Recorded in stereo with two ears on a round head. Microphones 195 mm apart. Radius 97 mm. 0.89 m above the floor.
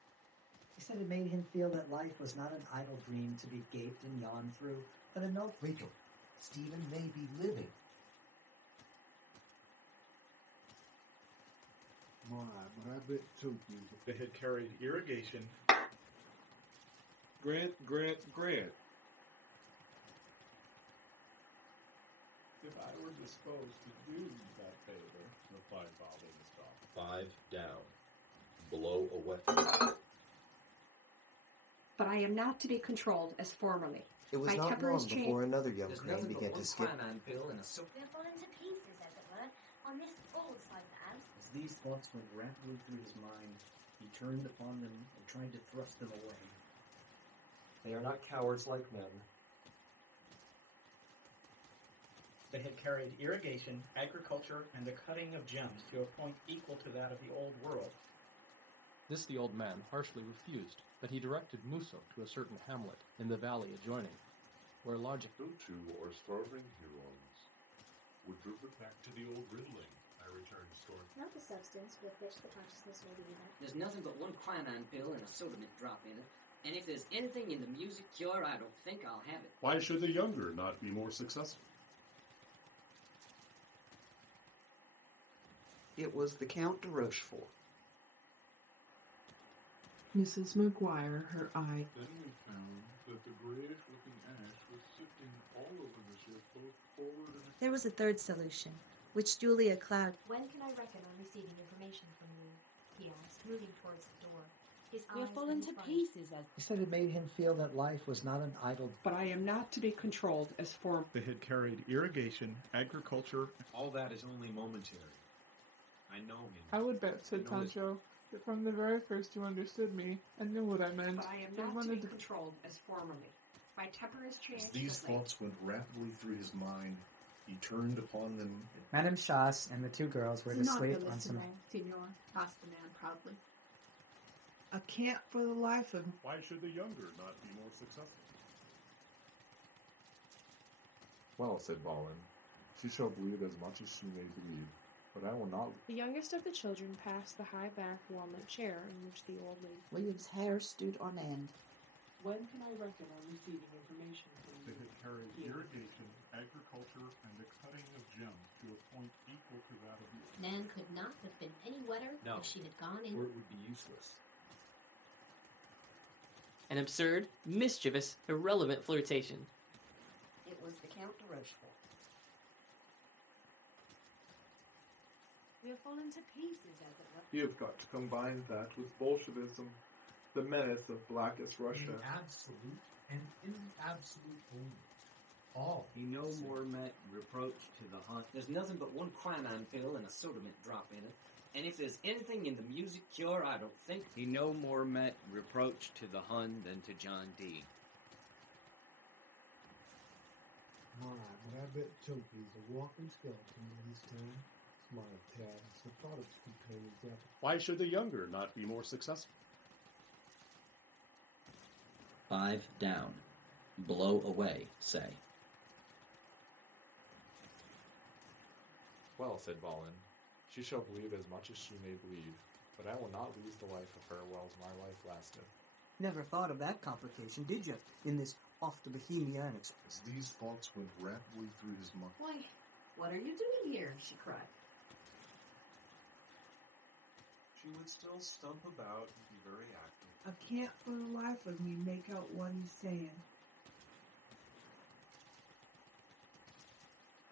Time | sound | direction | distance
0.8 | a man speaking | 35° right (ahead or behind) | 1.7 m
5.6 | a man speaking | 10° right (ahead or behind) | 1.7 m
12.2 | a man speaking | 15° right (ahead or behind) | 1.0 m
14.1 | a man speaking | 50° right (ahead or behind) | 2.5 m
15.7 | a clap | centre (ahead or behind) | 1.6 m
17.4 | a man speaking | 45° right (ahead or behind) | 1.3 m
22.6 | a man speaking | 50° right (ahead or behind) | 1.7 m
26.9 | a man speaking | 35° right (ahead or behind) | 2.5 m
29.5 | dishes clattering | 10° right (ahead or behind) | 1.3 m
32.0 | a woman speaking | 50° right (ahead or behind) | 1.3 m
34.3 | a man speaking | 15° left (ahead or behind) | 0.8 m
35.9 | a man speaking | 40° left (ahead or behind) | 1.3 m
37.9 | a woman speaking | 50° right (ahead or behind) | 2.5 m
41.4 | a man speaking | 50° right (ahead or behind) | 2.5 m
47.8 | a man speaking | 15° right (ahead or behind) | 2 m
52.5 | a man speaking | 50° right (ahead or behind) | 2.5 m
59.1 | a man speaking | 20° right (ahead or behind) | 0.6 m
65.4 | a man speaking | 25° right (ahead or behind) | 1.5 m
68.8 | a man speaking | 35° right (ahead or behind) | 2.5 m
71.2 | a woman speaking | 40° right (ahead or behind) | 2.5 m
73.6 | a man speaking | 50° right (ahead or behind) | 2.5 m
79.6 | a man speaking | 20° left (ahead or behind) | 1.1 m
86.0 | a woman speaking | 5° right (ahead or behind) | 1.0 m
90.1 | a woman speaking | 35° right (ahead or behind) | 0.9 m
91.9 | a man speaking | 25° right (ahead or behind) | 1.8 m
97.6 | a woman speaking | 50° right (ahead or behind) | 0.5 m
100.2 | a woman speaking | 70° right (ahead or behind) | 1.4 m
105.1 | a woman speaking | 25° left (ahead or behind) | 0.6 m
106.6 | a man speaking | 25° right (ahead or behind) | 0.7 m
109.0 | a woman speaking | 30° left (ahead or behind) | 0.6 m
111.1 | a man speaking | 50° right (ahead or behind) | 0.5 m
113.7 | a man speaking | 5° right (ahead or behind) | 1.5 m
116.7 | a woman speaking | 20° right (ahead or behind) | 0.6 m
121.2 | a woman speaking | 65° right (ahead or behind) | 2 m
124.5 | a man speaking | 45° right (ahead or behind) | 2 m
128.9 | a man speaking | 15° right (ahead or behind) | 0.7 m
130.5 | a woman speaking | 35° right (ahead or behind) | 1.1 m
134.7 | a woman speaking | 35° right (ahead or behind) | 0.7 m
136.2 | a man speaking | 10° right (ahead or behind) | 0.8 m
141.4 | a man speaking | 15° right (ahead or behind) | 0.7 m
145.9 | a woman speaking | 35° left (ahead or behind) | 0.5 m
149.9 | a woman speaking | 15° right (ahead or behind) | 0.7 m
152.2 | a woman speaking | 25° right (ahead or behind) | 1.8 m
154.7 | a man speaking | 15° right (ahead or behind) | 2.5 m
160.4 | a woman speaking | 25° left (ahead or behind) | 1.4 m
162.2 | a man speaking | 30° right (ahead or behind) | 1.6 m
166.7 | a man speaking | centre (ahead or behind) | 0.7 m
170.4 | a woman speaking | 5° right (ahead or behind) | 1.5 m
175.6 | a woman speaking | 35° left (ahead or behind) | 1.0 m
177.3 | a woman speaking | 10° right (ahead or behind) | 2.5 m
181.7 | a man speaking | 45° right (ahead or behind) | 3 m
185.9 | a man speaking | 25° right (ahead or behind) | 2.5 m
188.3 | a man speaking | 35° right (ahead or behind) | 1.4 m
194.2 | a man speaking | 45° left (ahead or behind) | 0.5 m
200.9 | a man speaking | 35° right (ahead or behind) | 2.5 m
207.4 | a man speaking | 20° left (ahead or behind) | 0.6 m
212.3 | a man speaking | 25° right (ahead or behind) | 0.8 m
219.2 | a man speaking | centre (ahead or behind) | 1.0 m
226.0 | a man speaking | 15° right (ahead or behind) | 0.5 m
229.8 | a man speaking | 20° right (ahead or behind) | 1.9 m
232.2 | a woman speaking | 55° right (ahead or behind) | 1.9 m
237.6 | a man speaking | 15° right (ahead or behind) | 1.6 m
240.2 | a woman speaking | 45° right (ahead or behind) | 1.6 m